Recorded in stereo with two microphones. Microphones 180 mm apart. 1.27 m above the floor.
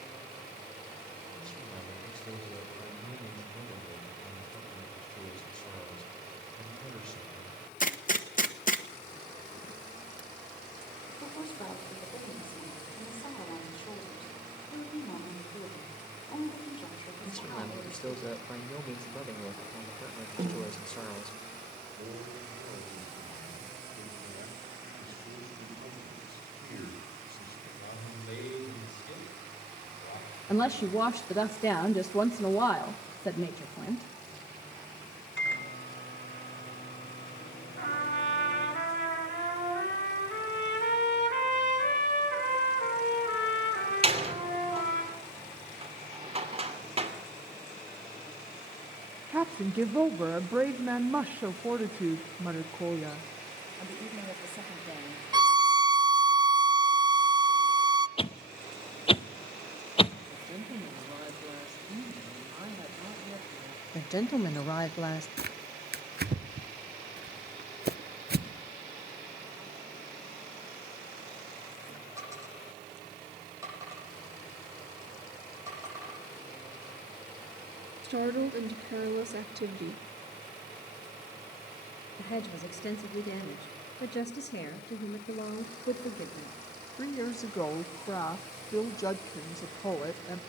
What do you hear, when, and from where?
1.4 s a man speaking: 5° left (ahead or behind), 5 m
7.8 s a gunshot: 50° left (ahead or behind), 1.4 m
11.1 s a woman speaking: 25° left (ahead or behind), 4.5 m
17.2 s a man speaking: 5° left (ahead or behind), 1.4 m
20.4 s a snare drum: 20° right (ahead or behind), 9 m
21.9 s a man speaking: 65° right (ahead or behind), 4 m
27.8 s a man speaking: 80° left, 7.5 m
30.5 s a woman speaking: 20° left (ahead or behind), 0.9 m
35.4 s a microwave: 80° left, 3 m
37.8 s a trumpet: 80° left, 4.5 m
44.0 s a door slam: 35° right (ahead or behind), 3 m
49.3 s a woman speaking: 10° right (ahead or behind), 0.8 m
53.8 s a woman speaking: 10° right (ahead or behind), 2 m
55.3 s a violin: 25° right (ahead or behind), 0.6 m
58.2 s a whoosh: 30° left (ahead or behind), 0.6 m
60.3 s a woman speaking: 20° right (ahead or behind), 2.5 m
63.9 s a woman speaking: 20° left (ahead or behind), 0.5 m
65.4 s tearing paper: 60° right (ahead or behind), 0.7 m
72.2 s a dropped coin: 15° right (ahead or behind), 9 m
78.0 s a woman speaking: 65° right (ahead or behind), 0.9 m
82.2 s a woman speaking: 70° left (ahead or behind), 2.5 m
87.0 s a woman speaking: 20° left (ahead or behind), 0.9 m